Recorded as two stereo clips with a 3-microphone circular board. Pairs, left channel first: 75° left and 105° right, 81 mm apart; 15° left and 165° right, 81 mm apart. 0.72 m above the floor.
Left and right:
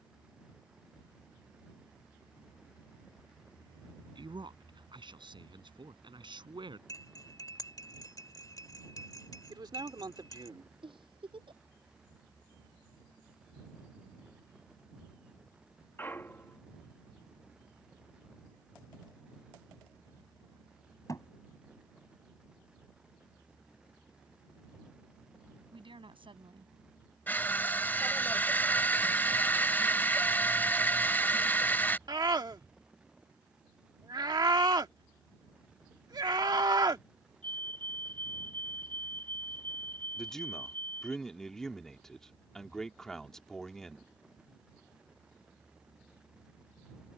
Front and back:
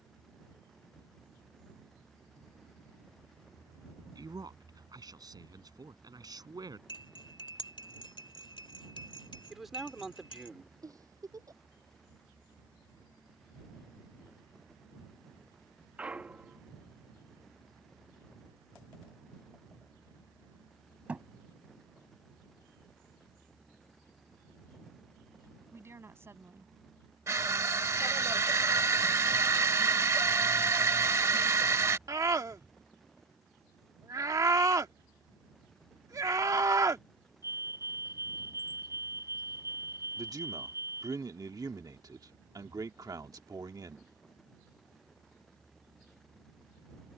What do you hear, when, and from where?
4.2 s a man speaking: 130° right
6.9 s cutlery clinking: 30° left
9.5 s a man speaking: 80° right
10.8 s a giggle: 120° right
16.0 s a clunk: 125° left
21.1 s a thud: 120° left
25.7 s a woman speaking: 105° right
27.3 s crushing: 140° left
32.1 s a scream: 125° right
37.4 s a fire alarm: 115° right
40.2 s a man speaking: 160° left